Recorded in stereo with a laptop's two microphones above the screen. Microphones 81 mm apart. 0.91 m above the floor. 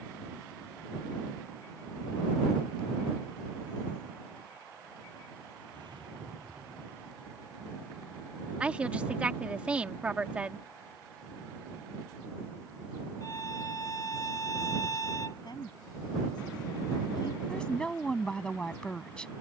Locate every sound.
5.7 s a whoosh: 70° right (ahead or behind)
8.6 s a woman speaking: 15° right (ahead or behind)
13.2 s a violin: 45° left (ahead or behind)
15.4 s a woman speaking: 60° left (ahead or behind)
17.5 s a woman speaking: 10° left (ahead or behind)